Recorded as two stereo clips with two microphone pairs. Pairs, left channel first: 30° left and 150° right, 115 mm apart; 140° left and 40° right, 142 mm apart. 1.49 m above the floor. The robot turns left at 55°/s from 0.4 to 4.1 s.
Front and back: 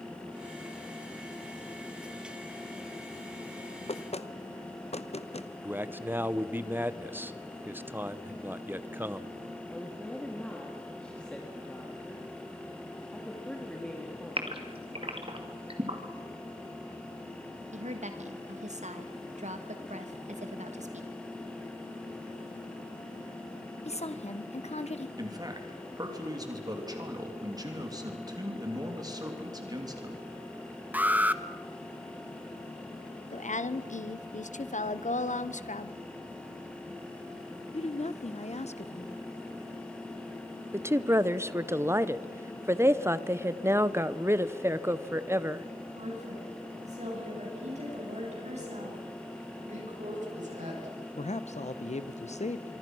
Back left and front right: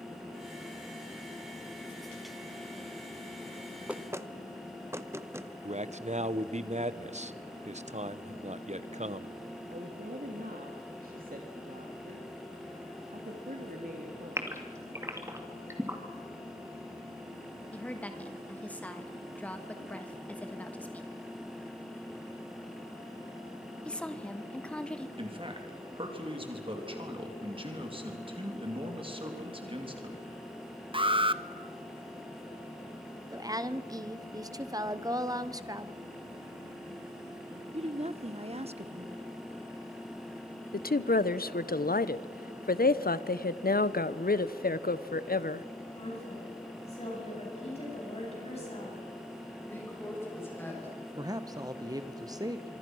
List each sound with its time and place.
3.9 s knocking: 40° left, 0.8 m; by 5.5 s 30° left, 0.8 m
5.6 s a man speaking: 80° right, 0.8 m
9.7 s a woman speaking: 55° right, 2 m
14.4 s a gasp: 110° right, 2.5 m
17.7 s a woman speaking: 140° right, 1.5 m
23.9 s a woman speaking: 55° left, 1.3 m
25.2 s a man speaking: 95° right, 3 m
30.9 s an alarm: 80° right, 0.9 m
33.3 s a woman speaking: 25° left, 0.7 m
37.7 s a woman speaking: 5° left, 0.9 m
40.7 s a woman speaking: 140° left, 0.7 m
45.9 s a woman speaking: 175° right, 9 m
49.7 s a woman speaking: 145° right, 9.5 m
51.2 s a woman speaking: 25° left, 0.8 m